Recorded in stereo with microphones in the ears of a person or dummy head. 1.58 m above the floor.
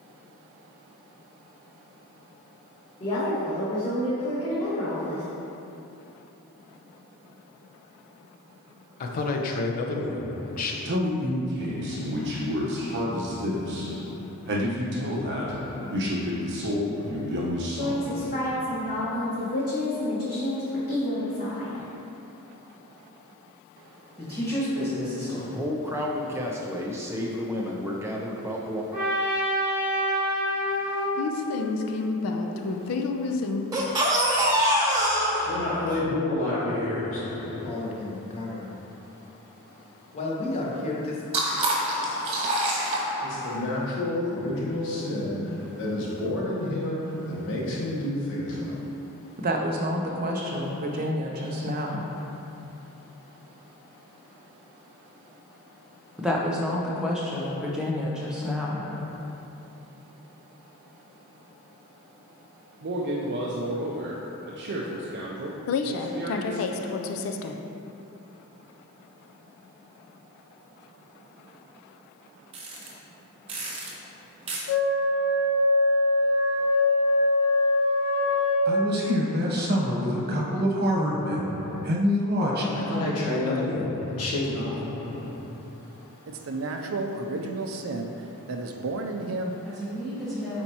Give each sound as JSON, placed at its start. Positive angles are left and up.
{"t": 3.0, "sound": "a woman speaking", "side_deg": 25, "distance_m": 1.7}
{"t": 9.0, "sound": "a man speaking", "side_deg": 45, "distance_m": 0.9}
{"t": 10.8, "sound": "a man speaking", "side_deg": -60, "distance_m": 1.2}
{"t": 17.8, "sound": "a woman speaking", "side_deg": 40, "distance_m": 2.0}
{"t": 24.2, "sound": "a man speaking", "side_deg": 15, "distance_m": 2.0}
{"t": 25.5, "sound": "a man speaking", "side_deg": -10, "distance_m": 0.6}
{"t": 28.9, "sound": "a trumpet", "side_deg": -10, "distance_m": 1.4}
{"t": 31.2, "sound": "a woman speaking", "side_deg": 70, "distance_m": 0.6}
{"t": 33.7, "sound": "a baby crying", "side_deg": -20, "distance_m": 1.0}
{"t": 35.5, "sound": "a man speaking", "side_deg": 60, "distance_m": 1.6}
{"t": 37.6, "sound": "a man speaking", "side_deg": 35, "distance_m": 1.2}
{"t": 41.3, "sound": "chewing", "side_deg": -30, "distance_m": 1.1}
{"t": 43.2, "sound": "a man speaking", "side_deg": 60, "distance_m": 1.8}
{"t": 49.4, "sound": "a woman speaking", "side_deg": -40, "distance_m": 0.7}
{"t": 56.2, "sound": "a woman speaking", "side_deg": -5, "distance_m": 0.8}
{"t": 62.8, "sound": "a man speaking", "side_deg": -55, "distance_m": 0.6}
{"t": 65.7, "sound": "a woman speaking", "side_deg": 70, "distance_m": 0.6}
{"t": 72.5, "sound": "a rattle", "side_deg": -30, "distance_m": 0.8}
{"t": 74.7, "sound": "a flute", "side_deg": 75, "distance_m": 1.1}
{"t": 78.7, "sound": "a man speaking", "side_deg": -50, "distance_m": 1.0}
{"t": 82.8, "sound": "a man speaking", "side_deg": 75, "distance_m": 1.6}
{"t": 86.3, "sound": "a man speaking", "side_deg": -70, "distance_m": 0.6}
{"t": 89.7, "sound": "a woman speaking", "side_deg": 0, "distance_m": 1.8}